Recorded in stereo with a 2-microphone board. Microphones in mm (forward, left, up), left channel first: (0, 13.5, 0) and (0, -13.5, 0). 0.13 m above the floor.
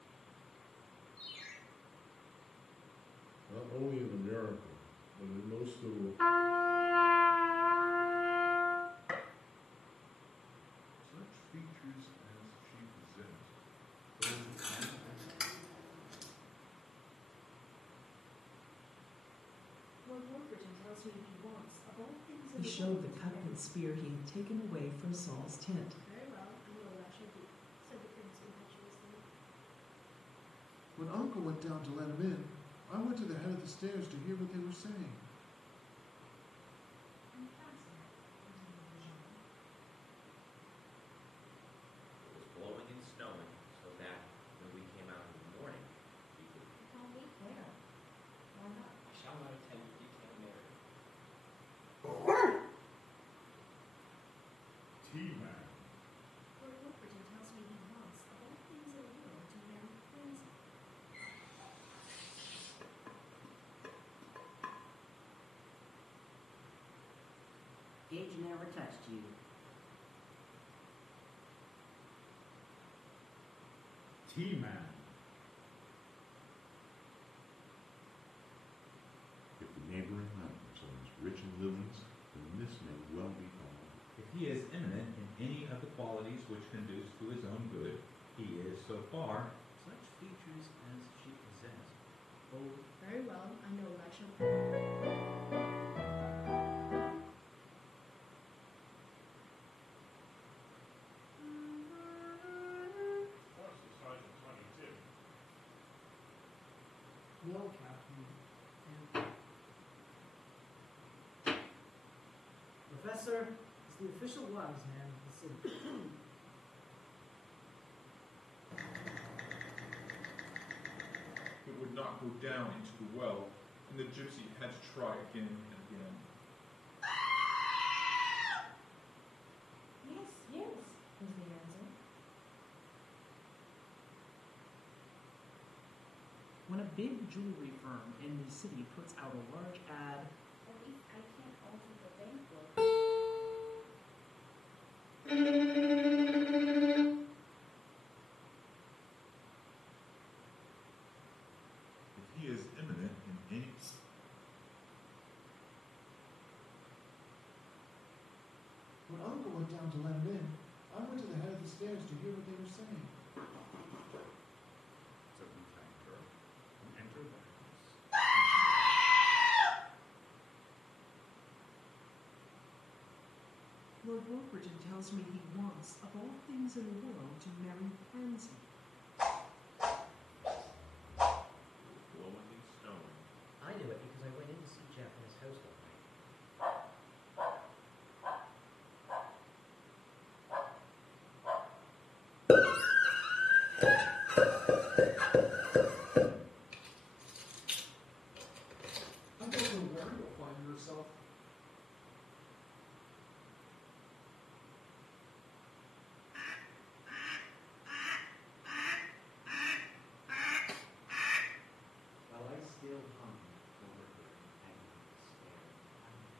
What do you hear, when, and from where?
1.2 s a ringtone: 45° left (ahead or behind), 4 m
3.5 s a man speaking: 25° right (ahead or behind), 1.8 m
6.2 s a trumpet: 25° left (ahead or behind), 0.8 m
9.1 s a gunshot: 25° right (ahead or behind), 2.5 m
11.0 s a man speaking: 45° left (ahead or behind), 1.7 m
14.2 s tape being pulled: 15° right (ahead or behind), 1.9 m
20.1 s a woman speaking: 65° left (ahead or behind), 3.5 m
22.6 s a woman speaking: 10° left (ahead or behind), 1.5 m
26.1 s a woman speaking: 15° left (ahead or behind), 2.0 m
31.0 s a man speaking: 20° right (ahead or behind), 1.2 m
37.3 s a woman speaking: 15° right (ahead or behind), 3.5 m
42.2 s a man speaking: 20° right (ahead or behind), 1.9 m
46.8 s a woman speaking: 40° left (ahead or behind), 3 m
49.0 s a man speaking: 25° left (ahead or behind), 2.5 m
52.0 s a dog barking: 10° left (ahead or behind), 1.0 m
55.0 s a man speaking: 55° left (ahead or behind), 2.5 m
56.6 s a woman speaking: 25° left (ahead or behind), 1.7 m
61.1 s a running tap: 55° left (ahead or behind), 3.5 m
62.8 s dishes clattering: 30° right (ahead or behind), 1.1 m
68.1 s a man speaking: 10° right (ahead or behind), 1.5 m
74.3 s a man speaking: 50° left (ahead or behind), 1.6 m
79.6 s a man speaking: 30° right (ahead or behind), 1.2 m
84.2 s a man speaking: 35° left (ahead or behind), 1.4 m
89.8 s a man speaking: 30° left (ahead or behind), 1.4 m
93.0 s a woman speaking: centre (ahead or behind), 1.6 m
94.4 s a piano: 5° right (ahead or behind), 5 m
101.4 s a flute: 5° right (ahead or behind), 3 m
103.3 s a man speaking: 60° left (ahead or behind), 3.5 m
107.4 s a man speaking: 25° right (ahead or behind), 2.5 m
109.1 s hammering: 25° left (ahead or behind), 0.6 m
112.9 s a man speaking: 35° right (ahead or behind), 1.3 m
115.6 s a cough: 10° left (ahead or behind), 1.5 m
118.7 s typing on a keyboard: 30° left (ahead or behind), 1.0 m
121.7 s a man speaking: 25° left (ahead or behind), 2 m
127.0 s a scream: 25° left (ahead or behind), 1.3 m
130.0 s a woman speaking: 30° left (ahead or behind), 2.5 m
136.7 s a woman speaking: 10° right (ahead or behind), 1.1 m
140.7 s a woman speaking: 55° left (ahead or behind), 3 m
142.8 s a guitar: 15° right (ahead or behind), 2.5 m
145.2 s a violin: 45° left (ahead or behind), 1.0 m
152.2 s a man speaking: 5° right (ahead or behind), 1.1 m
153.8 s cutlery clinking: 5° right (ahead or behind), 3 m
159.1 s a man speaking: 10° left (ahead or behind), 3 m
163.4 s knocking: 65° left (ahead or behind), 3.5 m
165.3 s a man speaking: centre (ahead or behind), 1.4 m
168.1 s a scream: 45° left (ahead or behind), 3 m
174.0 s a woman speaking: 10° right (ahead or behind), 1.3 m
179.2 s a whoosh: 20° right (ahead or behind), 3 m
181.8 s a man speaking: 5° left (ahead or behind), 1.2 m
183.6 s a man speaking: 40° right (ahead or behind), 1.4 m
186.6 s a dog barking: 35° left (ahead or behind), 3 m
192.5 s a scream: 40° left (ahead or behind), 1.6 m
196.7 s keys jangling: 30° right (ahead or behind), 1.4 m
199.4 s a woman speaking: 50° left (ahead or behind), 2.5 m
206.3 s a scream: 15° right (ahead or behind), 1.1 m
210.7 s a snare drum: 30° left (ahead or behind), 0.5 m
212.3 s a man speaking: 60° left (ahead or behind), 4.5 m